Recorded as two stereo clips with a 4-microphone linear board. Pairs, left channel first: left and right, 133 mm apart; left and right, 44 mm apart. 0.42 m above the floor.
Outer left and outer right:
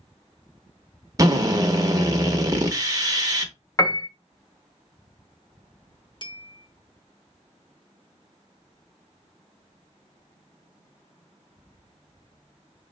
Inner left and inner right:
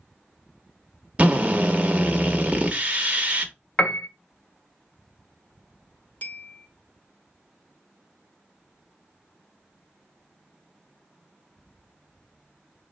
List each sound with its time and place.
1.2 s a drill: 30° right (ahead or behind), 0.8 m
3.8 s a piano: 30° left (ahead or behind), 0.6 m
6.2 s a bell: 40° left (ahead or behind), 0.7 m